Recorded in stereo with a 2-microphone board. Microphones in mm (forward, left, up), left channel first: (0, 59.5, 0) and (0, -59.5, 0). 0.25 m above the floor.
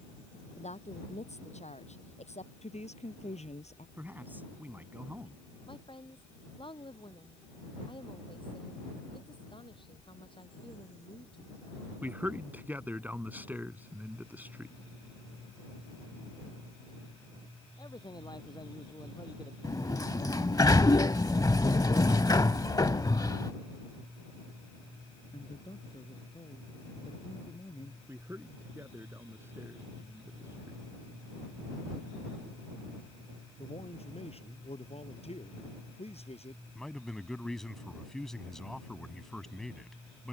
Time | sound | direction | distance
0.6 | a woman speaking | 85° left | ?
2.6 | a woman speaking | 80° left | ?
4.0 | a man speaking | 15° right (ahead or behind) | ?
5.7 | a woman speaking | 50° left (ahead or behind) | ?
12.0 | a man speaking | 15° right (ahead or behind) | ?
17.8 | a man speaking | 40° left (ahead or behind) | ?
19.6 | a sliding door | 35° left (ahead or behind) | ?
25.3 | a man speaking | 45° left (ahead or behind) | ?
28.1 | a man speaking | 20° right (ahead or behind) | ?
33.6 | a man speaking | 65° left (ahead or behind) | ?
36.8 | a man speaking | 5° left (ahead or behind) | ?